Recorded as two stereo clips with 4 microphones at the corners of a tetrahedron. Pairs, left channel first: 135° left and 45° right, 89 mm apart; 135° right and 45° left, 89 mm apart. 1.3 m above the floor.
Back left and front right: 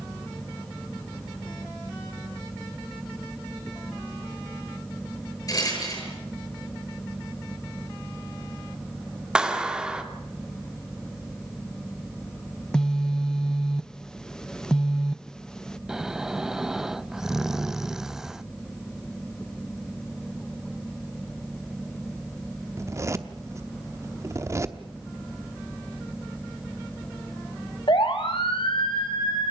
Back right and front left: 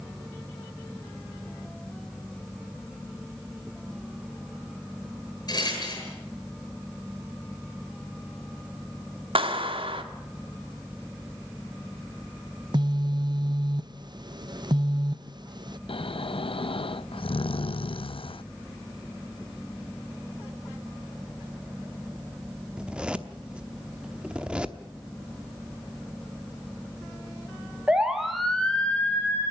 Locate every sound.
5.5 s a rattle: straight behind, 8 m
9.3 s a clap: 35° left, 2.0 m
12.7 s a phone buzzing: 55° left, 0.6 m
15.9 s snoring: 130° right, 0.5 m
22.8 s a zipper: 25° right, 0.9 m
27.9 s a siren: 120° left, 2.5 m; by 29.5 s 160° left, 3.5 m